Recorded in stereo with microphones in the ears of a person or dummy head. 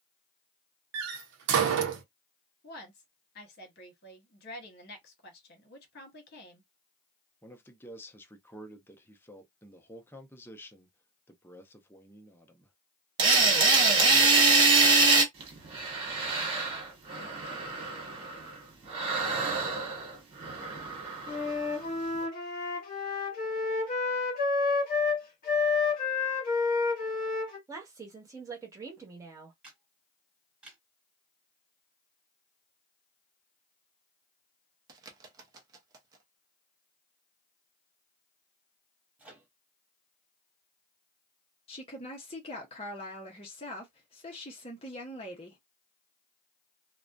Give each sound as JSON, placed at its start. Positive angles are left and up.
{"t": 0.9, "sound": "a door slam", "side_deg": -75, "distance_m": 0.7}
{"t": 2.6, "sound": "a woman speaking", "side_deg": 55, "distance_m": 1.0}
{"t": 7.4, "sound": "a man speaking", "side_deg": 15, "distance_m": 0.6}
{"t": 13.2, "sound": "a drill", "side_deg": -30, "distance_m": 1.2}
{"t": 15.3, "sound": "breathing", "side_deg": -30, "distance_m": 1.3}
{"t": 21.3, "sound": "a flute", "side_deg": 40, "distance_m": 0.9}
{"t": 27.7, "sound": "a woman speaking", "side_deg": -15, "distance_m": 0.9}
{"t": 29.6, "sound": "a camera shutter", "side_deg": -10, "distance_m": 1.4}
{"t": 34.9, "sound": "a bird", "side_deg": -20, "distance_m": 0.6}
{"t": 39.2, "sound": "a microwave", "side_deg": -15, "distance_m": 0.7}
{"t": 41.7, "sound": "a woman speaking", "side_deg": 30, "distance_m": 0.7}